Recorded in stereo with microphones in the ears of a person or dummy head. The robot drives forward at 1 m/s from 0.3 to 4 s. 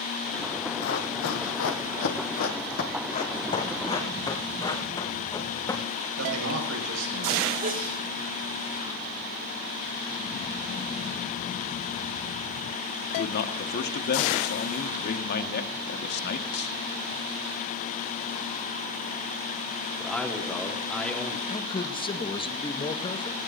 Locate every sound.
0.8 s running footsteps: 65° left (ahead or behind), 3.5 m; by 6.1 s 20° left (ahead or behind), 5 m
6.2 s a man speaking: 75° right (ahead or behind), 6 m
7.6 s a sneeze: 40° right (ahead or behind), 5 m
13.2 s a man speaking: 55° left (ahead or behind), 1.8 m
20.0 s a man speaking: 5° left (ahead or behind), 3.5 m
21.5 s a man speaking: 25° left (ahead or behind), 1.5 m